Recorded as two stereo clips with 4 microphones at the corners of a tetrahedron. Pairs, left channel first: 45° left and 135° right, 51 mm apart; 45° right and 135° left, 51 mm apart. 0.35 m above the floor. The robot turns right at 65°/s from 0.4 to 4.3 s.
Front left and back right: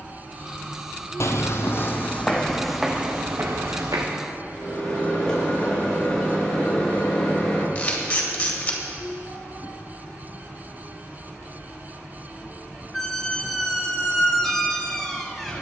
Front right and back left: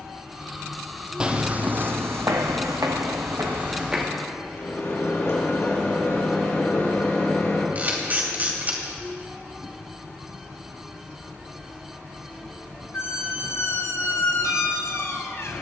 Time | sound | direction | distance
1.2 | footsteps | 65° left | 0.7 m
4.5 | a microwave | 35° right | 4 m
7.8 | a camera shutter | 100° left | 2 m
12.9 | a squeak | 40° right | 1.3 m